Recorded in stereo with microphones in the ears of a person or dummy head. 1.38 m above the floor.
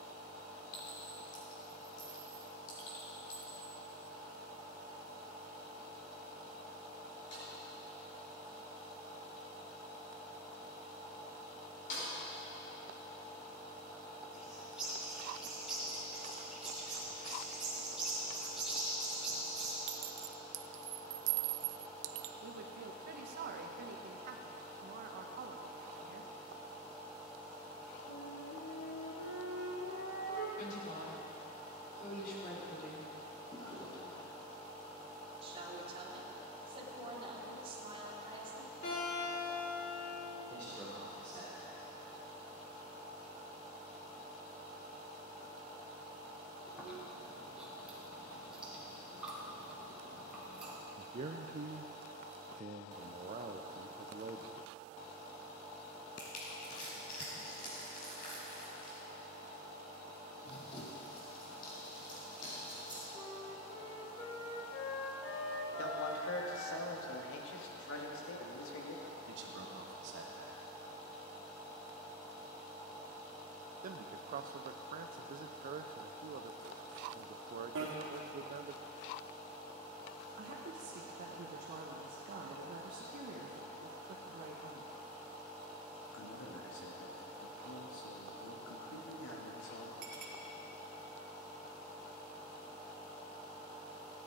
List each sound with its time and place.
0.7 s a clink: 60° left (ahead or behind), 3.5 m
7.3 s a snare drum: 50° left (ahead or behind), 6 m
11.9 s a snare drum: 55° left (ahead or behind), 5.5 m
14.3 s a bird: 10° right (ahead or behind), 2.5 m
19.9 s a clink: 70° right (ahead or behind), 0.6 m
22.4 s a woman speaking: 60° right (ahead or behind), 1.2 m
28.1 s a flute: 45° left (ahead or behind), 5.5 m
30.6 s a woman speaking: 60° left (ahead or behind), 5 m
33.5 s a drawer: 30° left (ahead or behind), 2 m
35.4 s a woman speaking: 25° right (ahead or behind), 3 m
38.8 s a guitar: 60° left (ahead or behind), 5.5 m
40.5 s a man speaking: 15° left (ahead or behind), 3.5 m
46.7 s chewing: centre (ahead or behind), 3 m
51.0 s a man speaking: 30° right (ahead or behind), 0.6 m
56.2 s crushing: 60° left (ahead or behind), 5 m
60.4 s running footsteps: 40° left (ahead or behind), 3.5 m; by 63.0 s 30° left (ahead or behind), 5.5 m
63.1 s a flute: 15° left (ahead or behind), 1.6 m
65.7 s a man speaking: 90° left, 2.0 m
69.3 s a man speaking: 65° right (ahead or behind), 2 m
73.8 s a man speaking: 50° right (ahead or behind), 0.5 m
77.8 s a bicycle bell: 70° right (ahead or behind), 2.5 m
80.4 s a woman speaking: 55° right (ahead or behind), 1.0 m
86.1 s a man speaking: 75° left (ahead or behind), 2 m
90.0 s a clink: 55° right (ahead or behind), 1.8 m